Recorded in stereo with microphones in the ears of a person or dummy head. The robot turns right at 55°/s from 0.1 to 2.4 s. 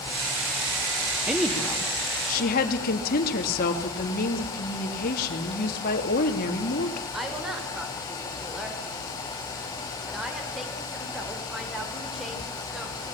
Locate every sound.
1.3 s a woman speaking: 10° right, 2.5 m; by 7.0 s 50° left, 2.5 m
7.1 s a woman speaking: centre (ahead or behind), 3.5 m